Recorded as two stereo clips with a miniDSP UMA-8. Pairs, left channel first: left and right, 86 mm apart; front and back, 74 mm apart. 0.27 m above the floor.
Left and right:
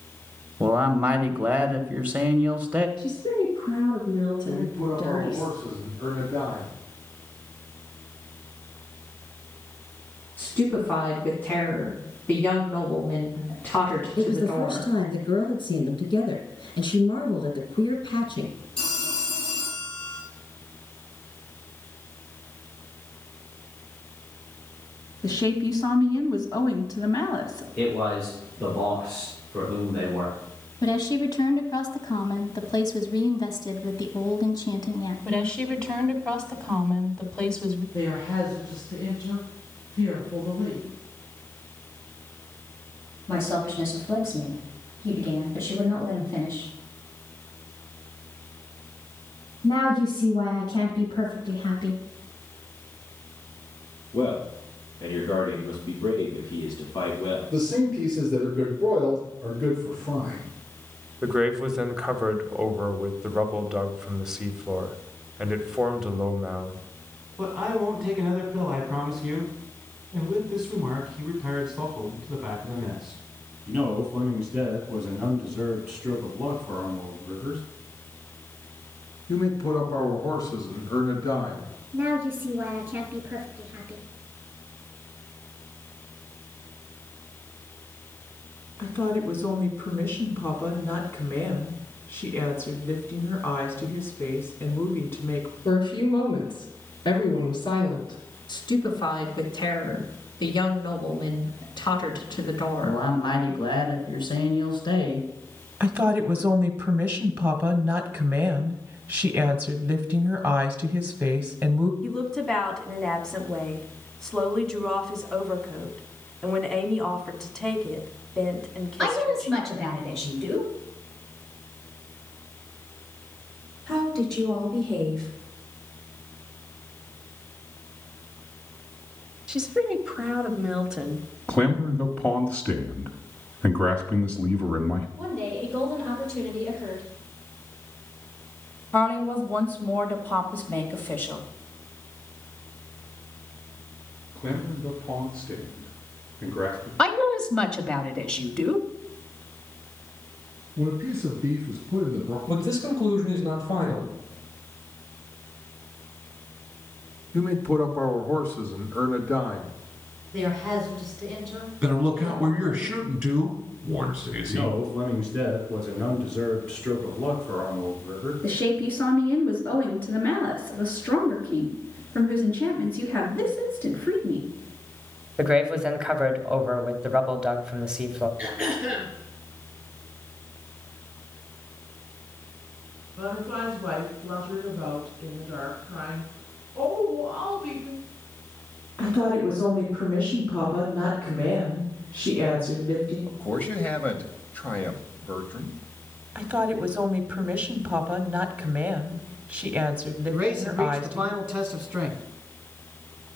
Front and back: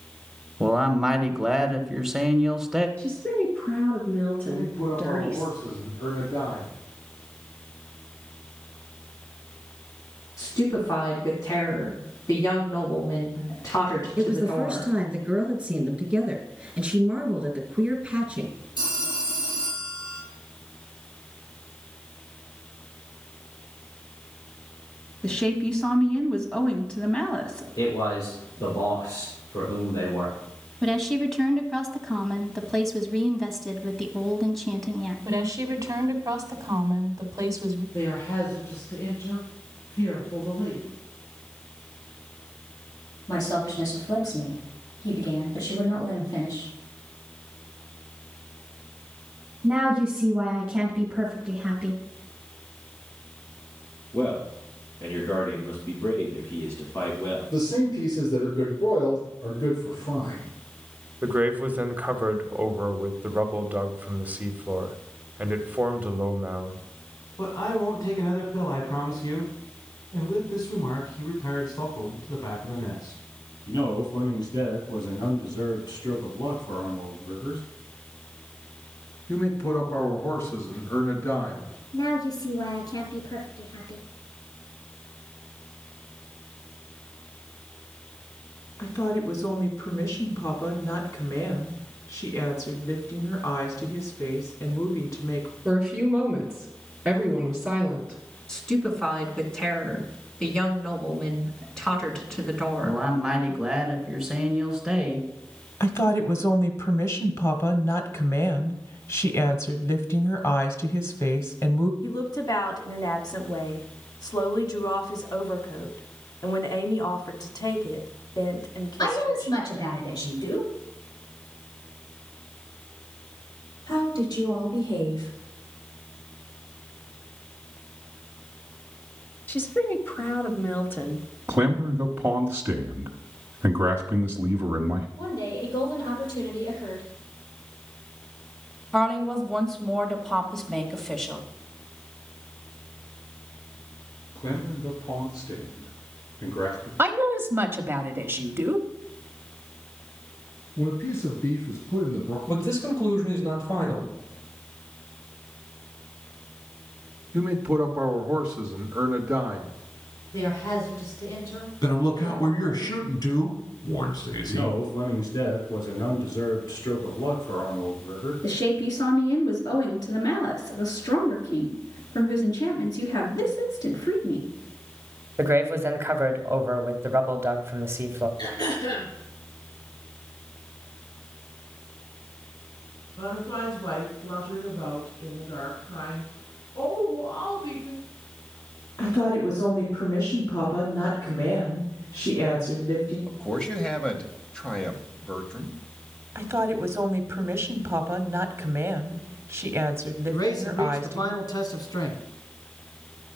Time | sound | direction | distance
0.6 | a man speaking | 105° right | 0.9 m
3.0 | a woman speaking | 65° left | 3.5 m
4.5 | a man speaking | 25° left | 5 m
10.4 | a woman speaking | 25° left | 2 m
14.2 | a woman speaking | 100° left | 3.5 m
18.8 | a phone ringing | 5° left | 5.5 m
25.2 | a woman speaking | 70° left | 1.7 m
27.8 | a man speaking | 15° left | 5 m
30.8 | a woman speaking | 85° left | 1.5 m
35.2 | a woman speaking | 165° left | 1.4 m
37.9 | a man speaking | 35° left | 4 m
43.3 | a woman speaking | 30° left | 6 m
49.6 | a woman speaking | 100° left | 2.5 m
54.1 | a man speaking | 45° left | 3 m
57.5 | a man speaking | 10° left | 4 m
61.2 | a man speaking | 160° right | 1.0 m
67.4 | a man speaking | 5° right | 1.8 m
73.7 | a man speaking | 5° right | 5.5 m
79.3 | a man speaking | 50° left | 3 m
81.9 | a woman speaking | 20° right | 3 m
88.8 | a woman speaking | 35° left | 2.5 m
95.7 | a woman speaking | 80° left | 3 m
98.5 | a woman speaking | 80° left | 2.5 m
102.8 | a man speaking | 90° left | 3 m
105.8 | a woman speaking | 25° right | 1.5 m
112.0 | a woman speaking | 5° left | 1.7 m
119.0 | a woman speaking | 5° left | 5 m
123.9 | a woman speaking | 5° left | 4 m
129.5 | a woman speaking | 15° right | 1.0 m
131.5 | a man speaking | 145° left | 1.2 m
135.2 | a woman speaking | 10° left | 5.5 m
138.9 | a woman speaking | 75° left | 1.5 m
144.3 | a man speaking | 15° left | 5 m
147.0 | a woman speaking | 160° left | 1.0 m
150.8 | a man speaking | 35° right | 1.7 m
152.5 | a man speaking | 40° left | 5 m
157.3 | a man speaking | 120° left | 1.2 m
160.3 | a man speaking | 5° left | 3 m
161.8 | a man speaking | 15° right | 3 m
164.5 | a man speaking | 10° left | 3.5 m
168.4 | a woman speaking | 25° left | 3.5 m
175.4 | a man speaking | 160° right | 1.1 m
178.4 | throat clearing | 15° right | 4.5 m
183.2 | a woman speaking | 5° right | 3.5 m
189.0 | a woman speaking | 20° left | 3 m
193.3 | a man speaking | 55° left | 1.2 m
196.3 | a woman speaking | 155° right | 1.2 m
200.3 | a man speaking | 20° right | 2.5 m